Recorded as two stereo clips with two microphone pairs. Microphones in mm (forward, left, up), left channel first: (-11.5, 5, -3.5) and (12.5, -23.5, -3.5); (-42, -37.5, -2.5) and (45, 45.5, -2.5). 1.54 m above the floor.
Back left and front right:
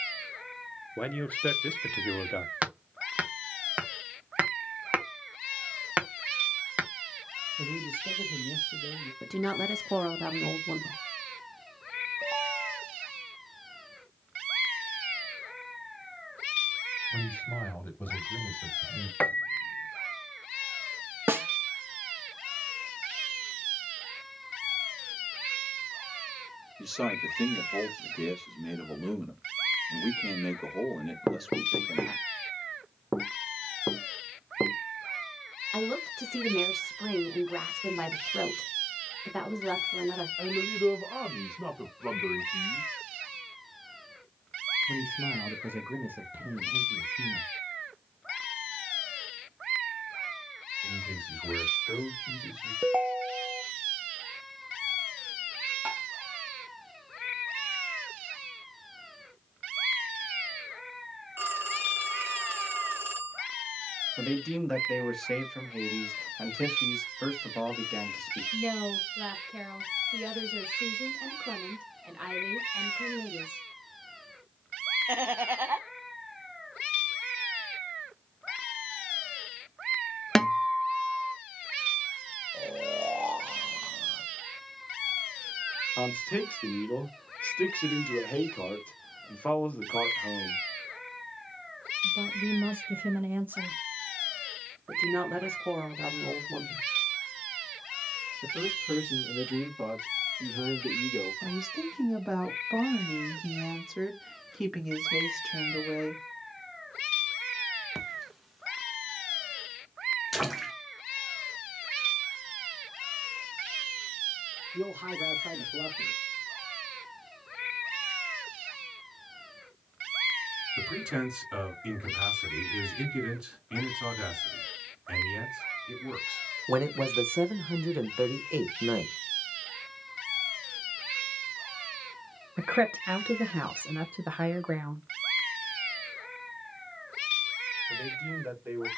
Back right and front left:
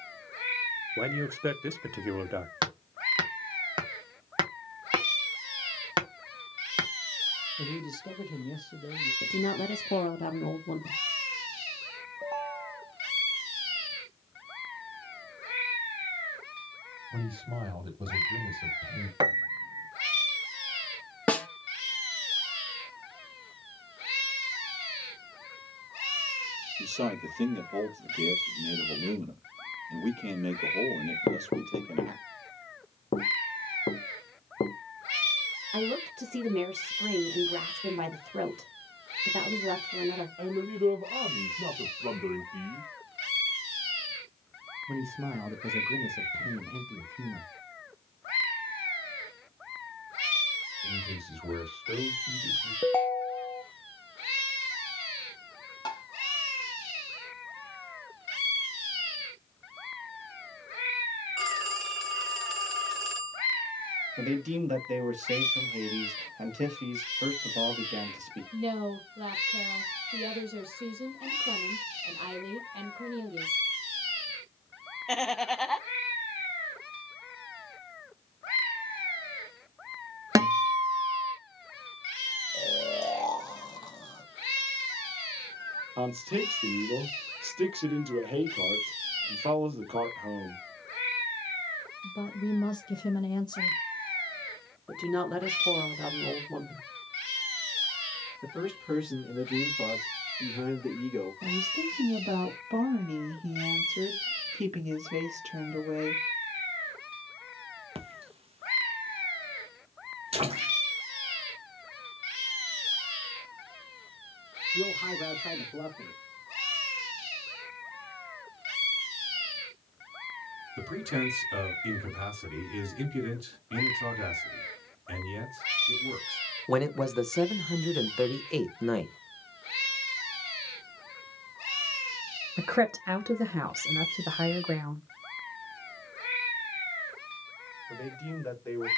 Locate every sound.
1.0 s a man speaking: 100° left, 0.6 m
2.6 s hammering: straight ahead, 1.0 m
7.6 s a man speaking: 80° right, 1.3 m
9.2 s a woman speaking: 140° right, 0.6 m
12.2 s a ringtone: straight ahead, 1.3 m
17.1 s a man speaking: 85° left, 2.0 m
19.2 s a piano: 90° left, 0.6 m
21.3 s a snare drum: 60° right, 1.1 m
26.8 s a man speaking: 35° left, 1.7 m
31.3 s knocking: 110° right, 0.6 m
35.7 s a woman speaking: 45° left, 1.3 m
40.4 s a man speaking: 15° left, 1.3 m
44.9 s a man speaking: 20° right, 0.9 m
50.8 s a man speaking: 20° left, 3 m
52.8 s a ringtone: 80° right, 0.6 m
55.9 s tapping: 90° right, 1.0 m
61.4 s a phone ringing: 50° right, 2.5 m
64.2 s a man speaking: 50° left, 1.6 m
68.5 s a woman speaking: 5° left, 1.9 m
75.1 s laughter: 50° right, 0.7 m
80.3 s a guitar: 65° left, 0.7 m
82.5 s snoring: 90° right, 1.5 m
86.0 s a man speaking: 75° left, 1.5 m
92.0 s a woman speaking: 80° right, 0.9 m
94.9 s a woman speaking: 40° right, 2.0 m
98.4 s a man speaking: 45° right, 2 m
101.4 s a woman speaking: 30° left, 1.8 m
108.0 s a splash: 40° left, 1.0 m
114.7 s a man speaking: 60° right, 1.7 m
120.8 s a man speaking: 20° left, 3 m
126.7 s a man speaking: 50° right, 0.8 m
132.6 s a woman speaking: 20° right, 0.8 m
137.9 s a man speaking: 65° right, 2.5 m